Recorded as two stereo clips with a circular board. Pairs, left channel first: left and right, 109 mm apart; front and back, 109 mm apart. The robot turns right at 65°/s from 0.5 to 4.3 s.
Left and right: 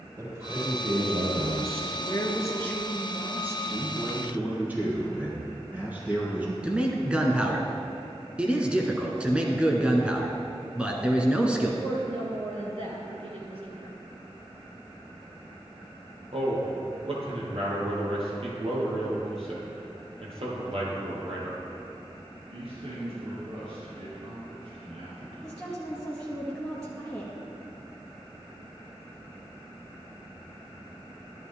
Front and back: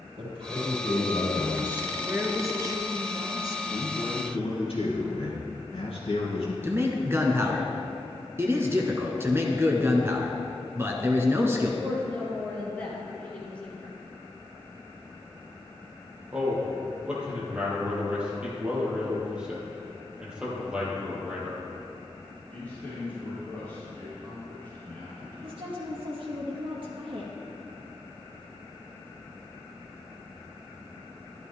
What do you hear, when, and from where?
0.2 s a man speaking: 150° right, 3 m; by 1.9 s 55° right, 3 m
2.0 s a woman speaking: 115° left, 1.6 m; by 3.6 s 145° right, 1.6 m
3.7 s a man speaking: 55° right, 3.5 m; by 6.5 s 15° right, 3.5 m
6.6 s a man speaking: 155° right, 1.2 m
11.8 s a woman speaking: 75° right, 2.5 m
16.3 s a man speaking: 100° right, 3 m
22.5 s a man speaking: 70° right, 3.5 m
25.4 s a woman speaking: 175° left, 1.8 m